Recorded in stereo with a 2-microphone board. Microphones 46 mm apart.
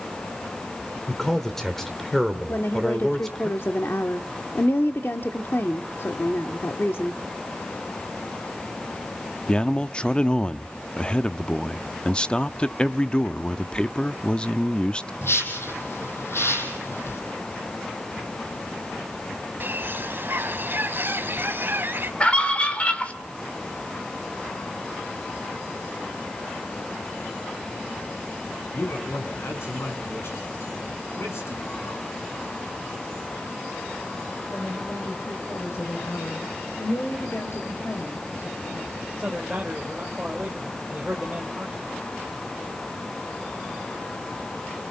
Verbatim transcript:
We call the text a parable, when they had waited Lord's three quarters of an hour, Amelia began to complain, certainly not without reason. The animal trotted on ahead of the boy and stopped at every door where the paper was in use. You are one that had to mind which wisdom. When they had only three quarters of an hour, Amelia began to complain. Southern batteries were not far away from us. We heard the men talking.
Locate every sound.
1.1 s a man speaking: 10° left (ahead or behind), 2 m
2.5 s a woman speaking: 60° left (ahead or behind), 1.0 m
9.5 s a man speaking: 25° left (ahead or behind), 0.6 m
15.2 s a whoosh: 60° left (ahead or behind), 4.5 m
19.6 s a bird: 50° right (ahead or behind), 1.6 m
22.2 s a scream: 25° left (ahead or behind), 2.5 m
28.7 s a man speaking: 70° left (ahead or behind), 5.5 m
34.5 s a woman speaking: 65° left (ahead or behind), 3.5 m
39.2 s a man speaking: 20° right (ahead or behind), 2.5 m